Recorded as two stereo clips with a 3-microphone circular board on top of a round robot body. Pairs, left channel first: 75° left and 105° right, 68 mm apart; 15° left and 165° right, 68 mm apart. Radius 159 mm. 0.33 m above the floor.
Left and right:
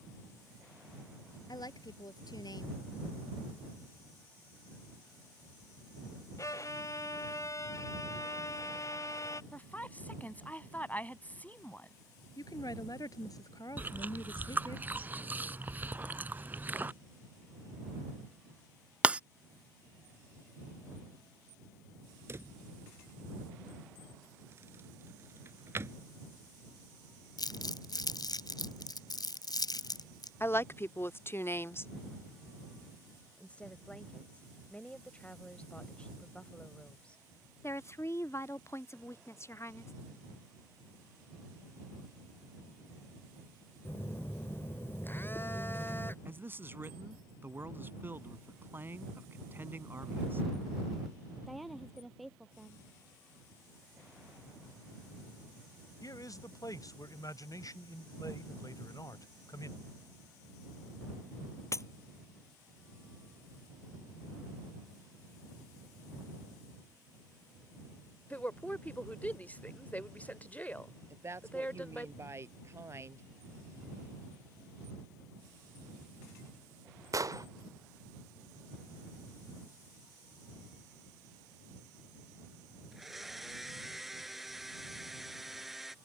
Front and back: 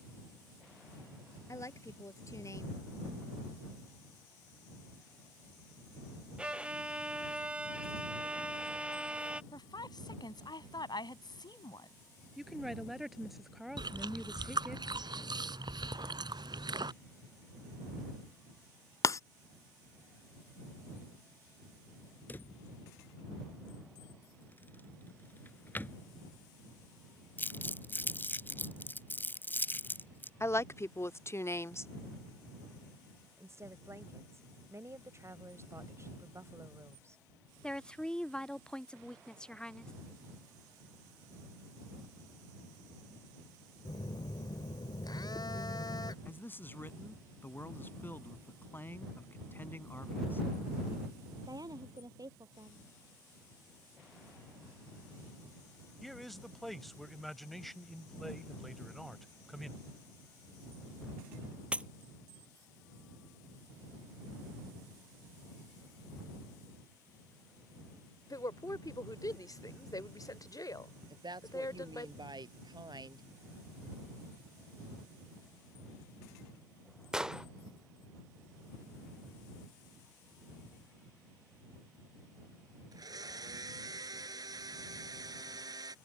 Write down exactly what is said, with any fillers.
I like people with two names. For five seconds, I thought I had seen one. You can write a letter to Missus Carlton and you to take it. I like people with two names. Instead of blankets, many of the travelers bought the cheaper buffalo robes. There are three vital points of weakness, Your Highness. As this is written, the world is filled with the clang of contending armies. Diana has been a faithful friend. Here is the place where imagination in play and later in art come in. If it were poor people who did these things, they would be sent to jail. If that's but what you mean by... by kind.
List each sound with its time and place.
1.5 s a woman speaking: 60° left
6.4 s a violin: 120° left
9.5 s a woman speaking: 10° left
12.4 s a woman speaking: 110° left
13.8 s chewing: 170° right
19.0 s breaking glass: 30° right
22.3 s a drawer: 50° right
27.4 s crumpling: 75° left
30.4 s a woman speaking: 40° left
33.4 s a woman speaking: 150° left
37.6 s a woman speaking: 90° left
43.9 s a phone buzzing: 20° left
46.2 s a man speaking: 45° right
51.5 s a woman speaking: 165° left
56.0 s a man speaking: 105° left
61.7 s breaking glass: 120° left
68.3 s a woman speaking: 15° left
71.1 s a woman speaking: 155° right
77.1 s an explosion: 85° right
82.9 s a blender: 170° left